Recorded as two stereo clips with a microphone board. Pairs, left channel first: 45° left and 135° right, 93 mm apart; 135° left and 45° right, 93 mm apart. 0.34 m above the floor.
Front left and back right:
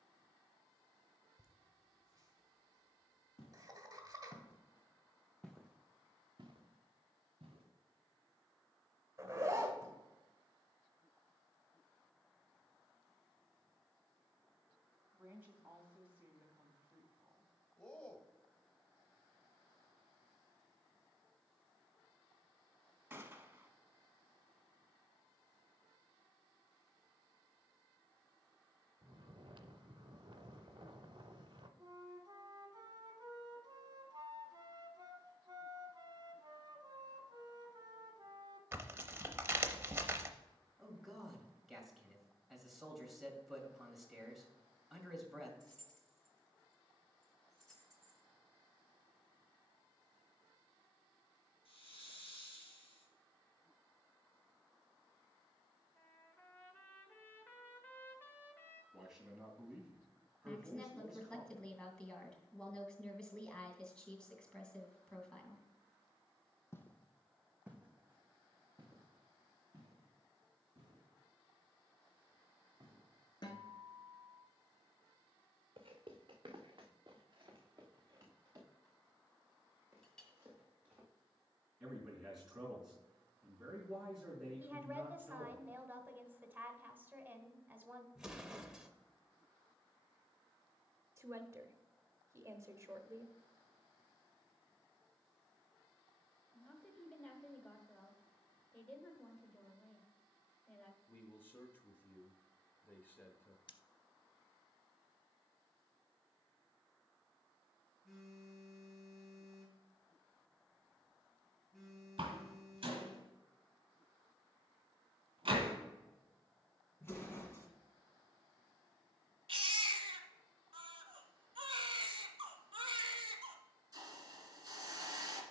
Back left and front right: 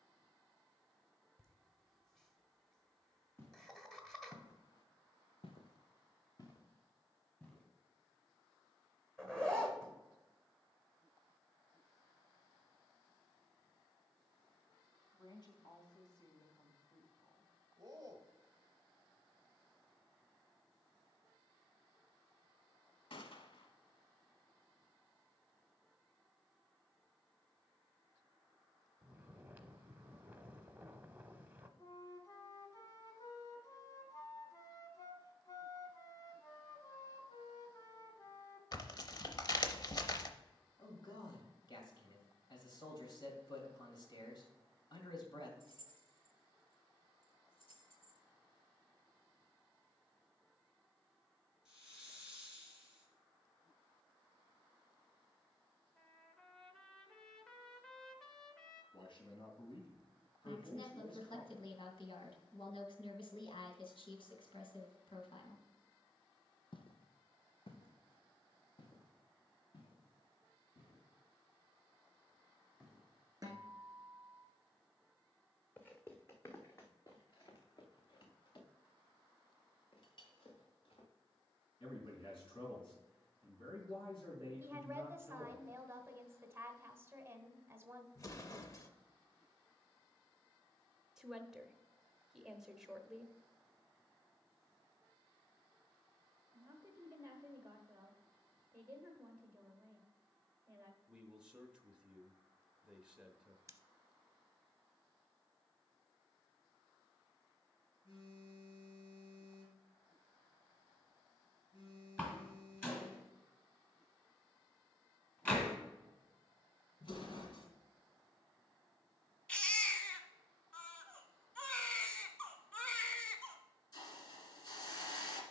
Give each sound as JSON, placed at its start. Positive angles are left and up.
{"t": 1.4, "sound": "laughter", "azimuth_deg": -140, "distance_m": 1.7}
{"t": 3.4, "sound": "footsteps", "azimuth_deg": 65, "distance_m": 3.0}
{"t": 9.2, "sound": "a zipper", "azimuth_deg": -155, "distance_m": 1.7}
{"t": 15.1, "sound": "a woman speaking", "azimuth_deg": 160, "distance_m": 2.0}
{"t": 17.8, "sound": "a man speaking", "azimuth_deg": 0, "distance_m": 1.4}
{"t": 23.1, "sound": "a gunshot", "azimuth_deg": 160, "distance_m": 0.7}
{"t": 29.0, "sound": "snoring", "azimuth_deg": -115, "distance_m": 0.7}
{"t": 31.8, "sound": "a flute", "azimuth_deg": 180, "distance_m": 1.3}
{"t": 38.7, "sound": "tearing paper", "azimuth_deg": 165, "distance_m": 0.7}
{"t": 40.8, "sound": "a man speaking", "azimuth_deg": 140, "distance_m": 2.0}
{"t": 45.6, "sound": "keys jangling", "azimuth_deg": 130, "distance_m": 2.5}
{"t": 51.6, "sound": "a hiss", "azimuth_deg": 35, "distance_m": 3.0}
{"t": 56.0, "sound": "a trumpet", "azimuth_deg": 65, "distance_m": 1.2}
{"t": 58.9, "sound": "a man speaking", "azimuth_deg": 140, "distance_m": 2.5}
{"t": 60.5, "sound": "a woman speaking", "azimuth_deg": 125, "distance_m": 2.0}
{"t": 66.7, "sound": "footsteps", "azimuth_deg": 110, "distance_m": 0.9}
{"t": 73.4, "sound": "a guitar", "azimuth_deg": 10, "distance_m": 3.0}
{"t": 75.8, "sound": "footsteps", "azimuth_deg": -155, "distance_m": 1.4}
{"t": 80.0, "sound": "a clink", "azimuth_deg": 125, "distance_m": 1.5}
{"t": 81.8, "sound": "a man speaking", "azimuth_deg": 155, "distance_m": 3.5}
{"t": 84.6, "sound": "a woman speaking", "azimuth_deg": -85, "distance_m": 1.0}
{"t": 88.2, "sound": "an explosion", "azimuth_deg": 145, "distance_m": 0.7}
{"t": 91.2, "sound": "a woman speaking", "azimuth_deg": -125, "distance_m": 0.9}
{"t": 96.5, "sound": "a woman speaking", "azimuth_deg": 5, "distance_m": 1.4}
{"t": 101.1, "sound": "a man speaking", "azimuth_deg": 20, "distance_m": 0.8}
{"t": 103.7, "sound": "scissors", "azimuth_deg": 15, "distance_m": 0.5}
{"t": 108.0, "sound": "a phone buzzing", "azimuth_deg": 135, "distance_m": 3.0}
{"t": 112.2, "sound": "a door slam", "azimuth_deg": -155, "distance_m": 2.5}
{"t": 117.0, "sound": "an explosion", "azimuth_deg": 110, "distance_m": 2.0}
{"t": 119.5, "sound": "a baby crying", "azimuth_deg": -150, "distance_m": 1.1}
{"t": 123.9, "sound": "a hiss", "azimuth_deg": 175, "distance_m": 1.9}